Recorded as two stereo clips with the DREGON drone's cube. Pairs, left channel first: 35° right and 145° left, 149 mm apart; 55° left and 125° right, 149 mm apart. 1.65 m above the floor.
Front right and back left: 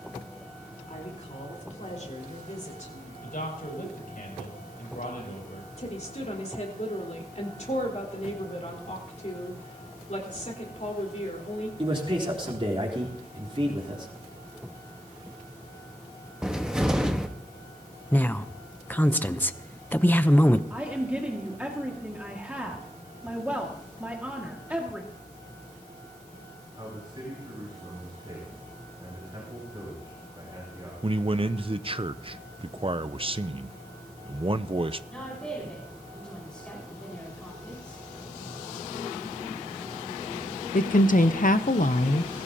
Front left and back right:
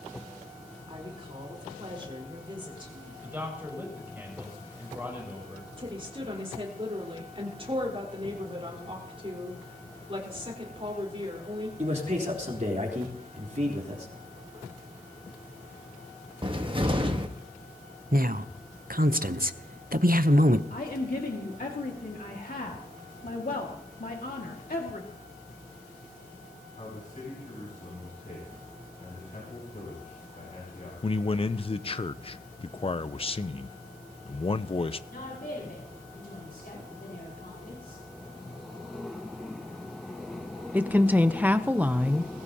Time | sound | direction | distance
0.9 | a woman speaking | 70° right | 4 m
3.2 | a man speaking | 50° right | 6.5 m
5.8 | a woman speaking | 75° right | 4.5 m
11.8 | a man speaking | 160° right | 3.5 m
16.4 | a cupboard door | 130° right | 1.1 m
18.1 | a woman speaking | 110° right | 0.7 m
20.7 | a woman speaking | 65° left | 1.9 m
26.8 | a man speaking | 85° left | 6 m
31.0 | a man speaking | 100° left | 0.6 m
35.1 | a woman speaking | 50° left | 5 m
40.7 | a woman speaking | 45° right | 0.7 m